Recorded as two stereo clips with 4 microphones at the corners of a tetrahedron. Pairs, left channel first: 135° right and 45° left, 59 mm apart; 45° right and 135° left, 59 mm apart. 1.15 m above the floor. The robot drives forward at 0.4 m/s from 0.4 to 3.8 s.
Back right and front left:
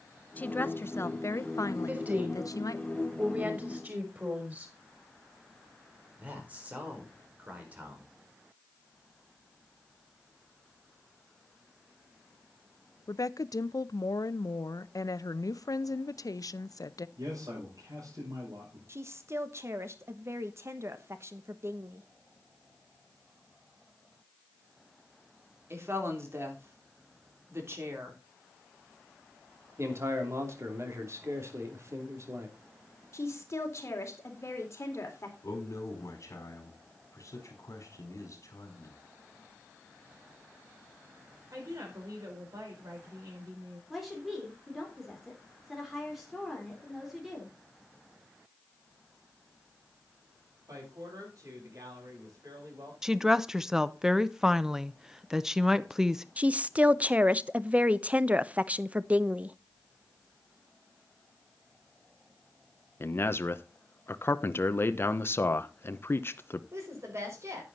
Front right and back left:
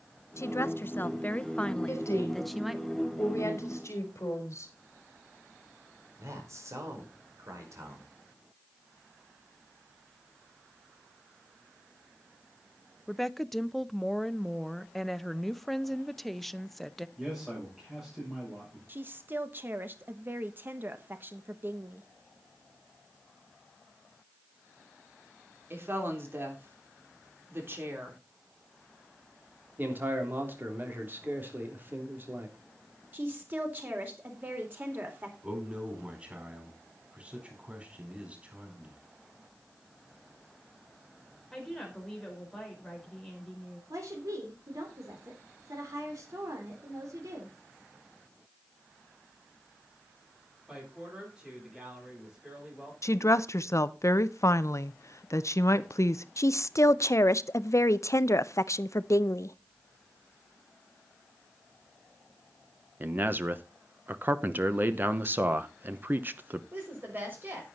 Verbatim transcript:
She dressed herself very finely, fifteen. That she might Oriental stewed prawns. That's so, cried Tom. Rebecca dimpled more and more, and at her new friend's invitation said to Yes, I will cast in my lot. She still cherished a very tender affection for Bingley. A felon's death. The chair. The entire monster measured scarcely a finger's length. She still cherished a very tender affection. Oh no, my child, for such a question is childish. I do not believe it will bite, Raggedy Andy mused. Why should we, who don't possess it, set a higher store on it than those who do? By a quarter of two, the gallery was fairly well. She dressed herself very finely, that she might please. She still cherished a very tender affection for Bingley. In Nazareth, a carpenter laid down the saw and preached the This is the best yet.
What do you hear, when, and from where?
0.4 s a woman speaking: 75° right, 0.7 m; by 2.9 s 140° right, 1.0 m
1.9 s a woman speaking: 10° right, 4.5 m; by 4.7 s 15° right, 3.5 m
6.2 s a man speaking: 110° left, 5.5 m
13.1 s a woman speaking: 130° right, 0.6 m
17.2 s a man speaking: 60° left, 6.5 m
18.9 s a woman speaking: 85° left, 1.2 m
25.7 s a woman speaking: 90° left, 3.5 m
29.8 s a man speaking: 85° left, 3 m
33.1 s a woman speaking: 170° right, 3.5 m
35.4 s a man speaking: 160° right, 4.5 m
41.5 s a woman speaking: 45° left, 4.5 m
43.9 s a woman speaking: 135° left, 3.5 m
50.7 s a woman speaking: 60° left, 7.5 m
53.0 s a woman speaking: 35° right, 0.6 m
56.4 s a woman speaking: 20° right, 0.6 m
63.0 s a man speaking: 175° right, 0.8 m
66.7 s a woman speaking: 85° left, 6.5 m